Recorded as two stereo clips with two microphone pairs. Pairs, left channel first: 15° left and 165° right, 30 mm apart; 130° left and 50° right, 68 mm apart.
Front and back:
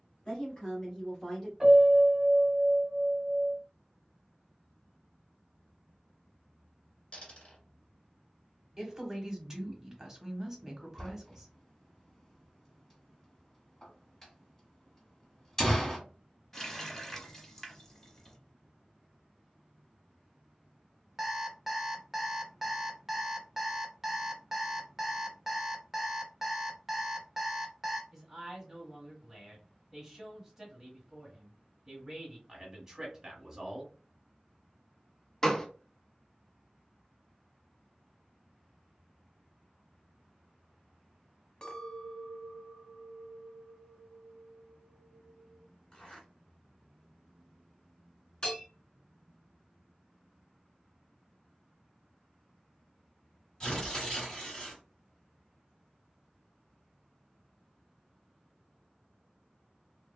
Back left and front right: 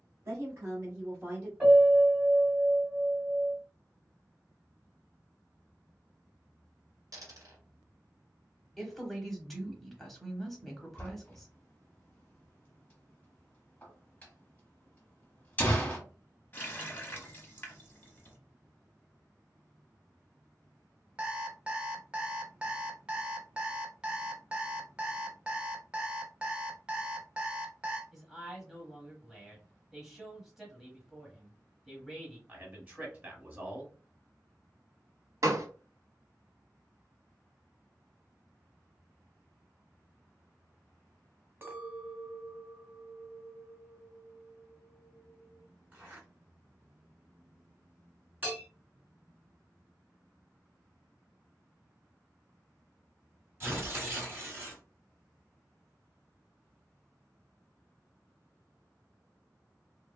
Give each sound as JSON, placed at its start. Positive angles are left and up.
{"t": 0.2, "sound": "a woman speaking", "azimuth_deg": -30, "distance_m": 1.7}
{"t": 1.6, "sound": "a piano", "azimuth_deg": -100, "distance_m": 1.4}
{"t": 7.1, "sound": "a dropped coin", "azimuth_deg": -30, "distance_m": 1.4}
{"t": 8.8, "sound": "a woman speaking", "azimuth_deg": -145, "distance_m": 0.9}
{"t": 11.0, "sound": "a door slam", "azimuth_deg": 75, "distance_m": 1.0}
{"t": 16.5, "sound": "a running tap", "azimuth_deg": 80, "distance_m": 0.8}
{"t": 21.2, "sound": "an alarm clock", "azimuth_deg": -90, "distance_m": 0.5}
{"t": 28.1, "sound": "a man speaking", "azimuth_deg": -125, "distance_m": 1.4}
{"t": 32.5, "sound": "a man speaking", "azimuth_deg": -100, "distance_m": 1.2}
{"t": 35.4, "sound": "a gunshot", "azimuth_deg": -50, "distance_m": 0.6}
{"t": 41.6, "sound": "a clink", "azimuth_deg": -25, "distance_m": 0.7}
{"t": 45.9, "sound": "a zipper", "azimuth_deg": -5, "distance_m": 1.8}
{"t": 48.4, "sound": "a bell", "azimuth_deg": -10, "distance_m": 1.9}
{"t": 53.6, "sound": "tearing paper", "azimuth_deg": -35, "distance_m": 1.5}